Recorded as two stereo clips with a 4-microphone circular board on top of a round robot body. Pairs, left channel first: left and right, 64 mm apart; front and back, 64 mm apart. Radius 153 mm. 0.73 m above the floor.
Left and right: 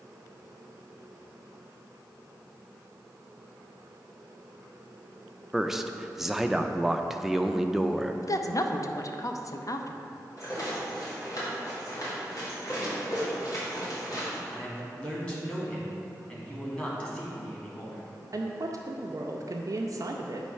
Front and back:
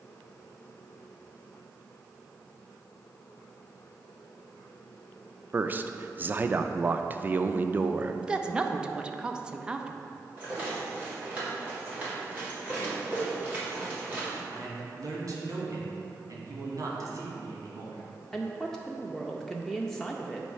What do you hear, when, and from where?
5.5 s a man speaking: 170° right, 0.5 m
8.2 s a woman speaking: 105° left, 0.6 m
10.4 s a rattle: 115° left, 2 m
14.5 s a man speaking: 155° left, 2.0 m
18.3 s a woman speaking: 85° right, 0.6 m